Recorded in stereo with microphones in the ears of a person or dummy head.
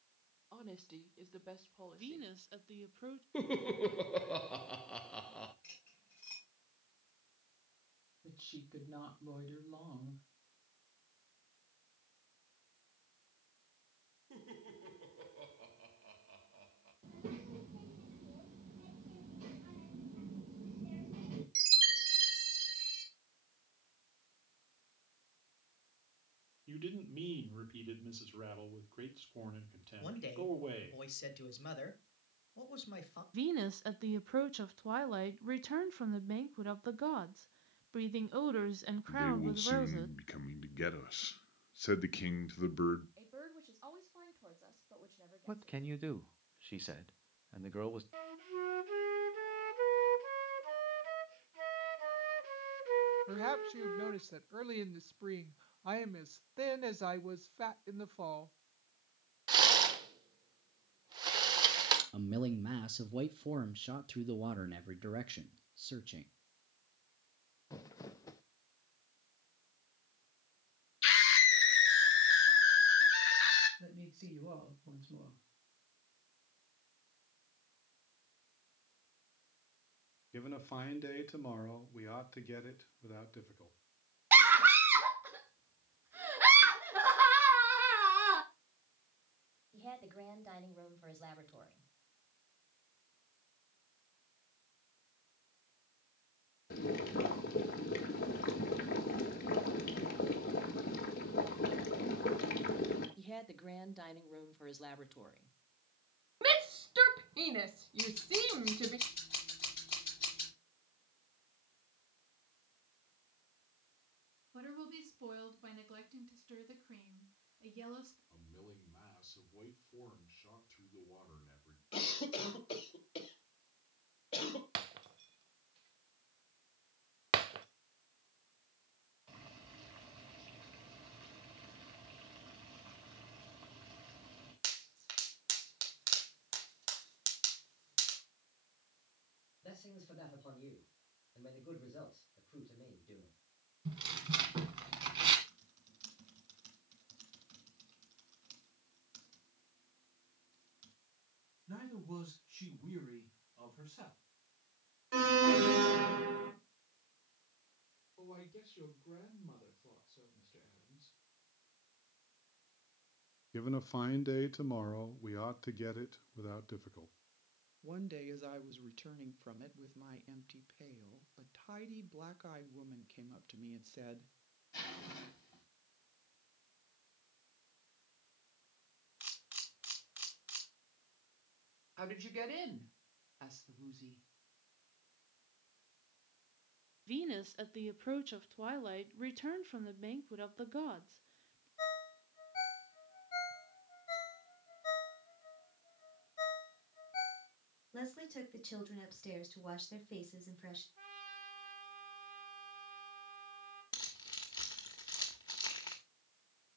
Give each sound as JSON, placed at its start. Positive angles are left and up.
{"t": 0.5, "sound": "a woman speaking", "side_deg": -10, "distance_m": 1.5}
{"t": 2.0, "sound": "a woman speaking", "side_deg": -35, "distance_m": 0.8}
{"t": 3.3, "sound": "laughter", "side_deg": 5, "distance_m": 0.9}
{"t": 5.6, "sound": "cutlery clinking", "side_deg": 10, "distance_m": 5.5}
{"t": 8.2, "sound": "a woman speaking", "side_deg": -20, "distance_m": 3.0}
{"t": 14.3, "sound": "laughter", "side_deg": -80, "distance_m": 3.0}
{"t": 17.0, "sound": "a child speaking", "side_deg": -45, "distance_m": 1.1}
{"t": 21.6, "sound": "a chime", "side_deg": -80, "distance_m": 2.0}
{"t": 26.7, "sound": "a man speaking", "side_deg": -40, "distance_m": 2.5}
{"t": 30.0, "sound": "a man speaking", "side_deg": 60, "distance_m": 2.0}
{"t": 33.3, "sound": "a woman speaking", "side_deg": -70, "distance_m": 0.5}
{"t": 39.1, "sound": "a man speaking", "side_deg": 55, "distance_m": 0.7}
{"t": 43.2, "sound": "a woman speaking", "side_deg": -20, "distance_m": 2.0}
{"t": 45.5, "sound": "a man speaking", "side_deg": -10, "distance_m": 0.6}
{"t": 48.1, "sound": "a flute", "side_deg": -40, "distance_m": 0.7}
{"t": 53.3, "sound": "a woman speaking", "side_deg": -35, "distance_m": 0.5}
{"t": 59.5, "sound": "a rattle", "side_deg": -25, "distance_m": 1.3}
{"t": 62.1, "sound": "a man speaking", "side_deg": -30, "distance_m": 0.5}
{"t": 67.7, "sound": "crumpling", "side_deg": 20, "distance_m": 0.7}
{"t": 71.0, "sound": "a scream", "side_deg": 70, "distance_m": 0.7}
{"t": 73.8, "sound": "a man speaking", "side_deg": -65, "distance_m": 4.5}
{"t": 80.3, "sound": "a man speaking", "side_deg": 15, "distance_m": 1.6}
{"t": 84.3, "sound": "a scream", "side_deg": -10, "distance_m": 0.8}
{"t": 89.7, "sound": "a woman speaking", "side_deg": -15, "distance_m": 3.0}
{"t": 96.7, "sound": "boiling", "side_deg": 55, "distance_m": 1.8}
{"t": 103.2, "sound": "a woman speaking", "side_deg": 0, "distance_m": 1.6}
{"t": 106.4, "sound": "a shout", "side_deg": -30, "distance_m": 0.6}
{"t": 108.0, "sound": "scissors", "side_deg": 10, "distance_m": 8.0}
{"t": 114.5, "sound": "a woman speaking", "side_deg": -80, "distance_m": 3.5}
{"t": 118.3, "sound": "a man speaking", "side_deg": 20, "distance_m": 7.5}
{"t": 121.9, "sound": "a cough", "side_deg": 35, "distance_m": 3.0}
{"t": 124.8, "sound": "breaking glass", "side_deg": -20, "distance_m": 0.5}
{"t": 129.3, "sound": "boiling", "side_deg": -30, "distance_m": 6.5}
{"t": 134.6, "sound": "a pop", "side_deg": -75, "distance_m": 2.5}
{"t": 139.6, "sound": "a man speaking", "side_deg": 30, "distance_m": 5.5}
{"t": 143.8, "sound": "tearing paper", "side_deg": -30, "distance_m": 1.8}
{"t": 145.5, "sound": "typing on a keyboard", "side_deg": -45, "distance_m": 2.5}
{"t": 151.7, "sound": "a man speaking", "side_deg": -50, "distance_m": 6.0}
{"t": 155.1, "sound": "an alarm", "side_deg": -80, "distance_m": 2.5}
{"t": 158.2, "sound": "a woman speaking", "side_deg": 35, "distance_m": 3.5}
{"t": 163.5, "sound": "a man speaking", "side_deg": 20, "distance_m": 0.5}
{"t": 167.8, "sound": "a woman speaking", "side_deg": -45, "distance_m": 0.9}
{"t": 174.7, "sound": "a zipper", "side_deg": 20, "distance_m": 7.5}
{"t": 179.2, "sound": "a camera shutter", "side_deg": -10, "distance_m": 2.5}
{"t": 182.0, "sound": "a woman speaking", "side_deg": -70, "distance_m": 2.5}
{"t": 187.1, "sound": "a woman speaking", "side_deg": -40, "distance_m": 0.8}
{"t": 191.8, "sound": "a ringtone", "side_deg": 20, "distance_m": 0.7}
{"t": 197.9, "sound": "a woman speaking", "side_deg": 10, "distance_m": 5.0}
{"t": 201.0, "sound": "a trumpet", "side_deg": -40, "distance_m": 2.5}
{"t": 203.9, "sound": "keys jangling", "side_deg": 25, "distance_m": 1.3}